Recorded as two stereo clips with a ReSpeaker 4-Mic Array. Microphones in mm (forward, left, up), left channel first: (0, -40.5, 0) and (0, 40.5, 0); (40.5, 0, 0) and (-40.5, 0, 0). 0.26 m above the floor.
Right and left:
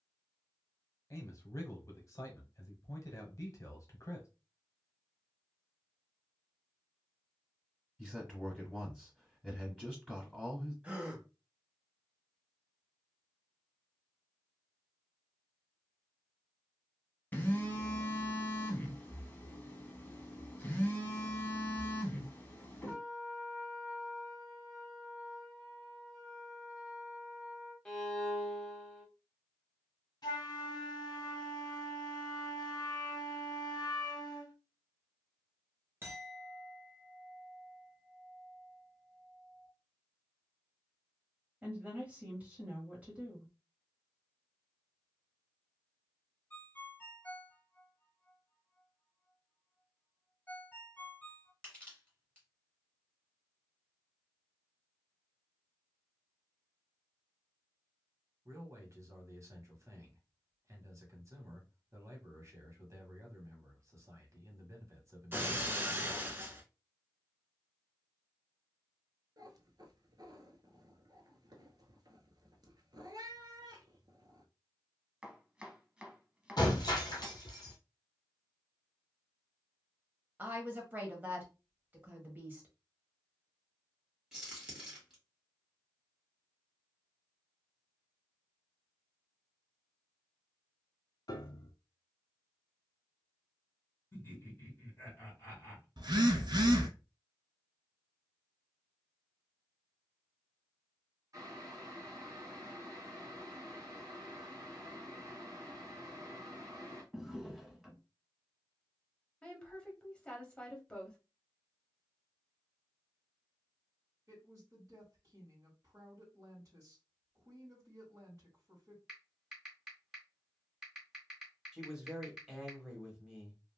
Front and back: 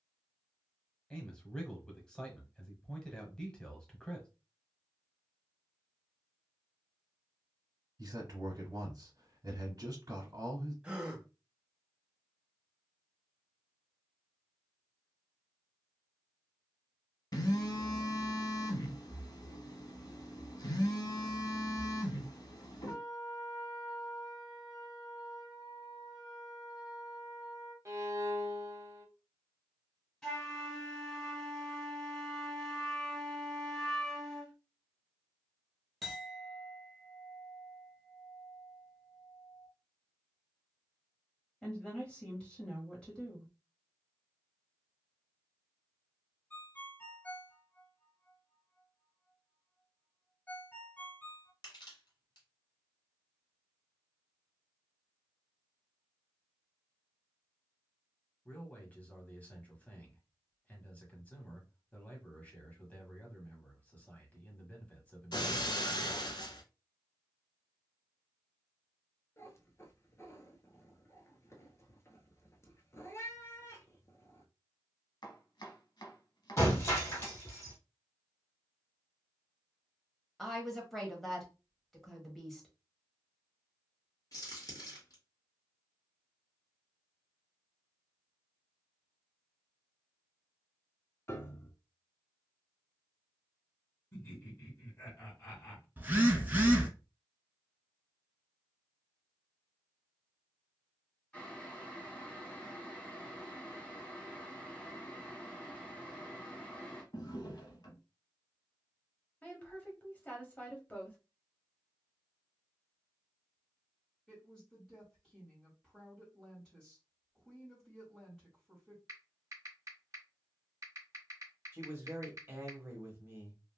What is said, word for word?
Amos wriggled with excitement as he pointed out details to Chris. He set to work at once and had just got all his... And then I seemed to know what to do. Real wages are the essential thing, and as a consumer, the laborer shares with every other member of society in the benefits of employment. I was afraid of that, declared the beast. I am perfectly satisfied of both. It was the death keening of proud Atlantis, queen of the Atlantic for fifty... She was very angry with me.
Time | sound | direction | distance
1.1 | a man speaking | 75° right | 1.2 m
8.0 | a man speaking | straight behind | 1.4 m
10.8 | a gasp | 130° left | 0.7 m
17.3 | a phone buzzing | 25° right | 0.8 m
22.9 | a trumpet | 10° right | 2.5 m
27.9 | a violin | 165° right | 0.7 m
30.2 | a flute | 80° right | 1.2 m
36.0 | a clink | 85° left | 0.8 m
41.6 | a woman speaking | 55° left | 1.4 m
46.5 | a ringtone | 45° right | 0.5 m
51.6 | crushing | 15° right | 1.7 m
58.5 | a man speaking | 65° left | 1.3 m
65.3 | breaking glass | 25° left | 0.6 m
69.4 | a cat meowing | 55° left | 0.8 m
75.2 | chopping | 15° left | 0.7 m
76.6 | breaking glass | 55° right | 1.6 m
80.4 | a woman speaking | 85° left | 1.1 m
84.3 | a crack | 10° left | 2.0 m
91.3 | a piano | 60° right | 0.6 m
94.1 | laughter | 40° right | 1.9 m
96.0 | a phone buzzing | 110° left | 0.7 m
101.3 | boiling | 70° left | 1.6 m
107.1 | a drawer | 5° left | 0.9 m
109.4 | a woman speaking | 35° right | 1.0 m
114.3 | a woman speaking | 85° left | 1.6 m
119.1 | typing on a keyboard | 170° left | 1.6 m
121.7 | a man speaking | 160° left | 1.3 m